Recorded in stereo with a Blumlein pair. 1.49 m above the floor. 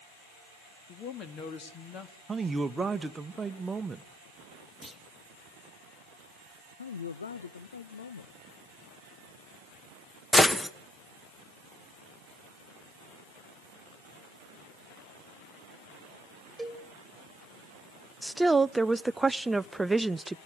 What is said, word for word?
The woman noticed nothing. Honey, you arrived at the right moment. Honey, you arrived at the right moment. Still, there was the question of provisions to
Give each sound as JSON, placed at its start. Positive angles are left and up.
{"t": 0.9, "sound": "a woman speaking", "azimuth_deg": 30, "distance_m": 2.0}
{"t": 2.3, "sound": "a man speaking", "azimuth_deg": -10, "distance_m": 1.3}
{"t": 4.8, "sound": "a clunk", "azimuth_deg": 5, "distance_m": 2.0}
{"t": 6.8, "sound": "a man speaking", "azimuth_deg": 70, "distance_m": 1.2}
{"t": 10.3, "sound": "a gunshot", "azimuth_deg": 10, "distance_m": 1.2}
{"t": 16.6, "sound": "a cowbell", "azimuth_deg": 0, "distance_m": 3.5}
{"t": 18.2, "sound": "a woman speaking", "azimuth_deg": -5, "distance_m": 0.5}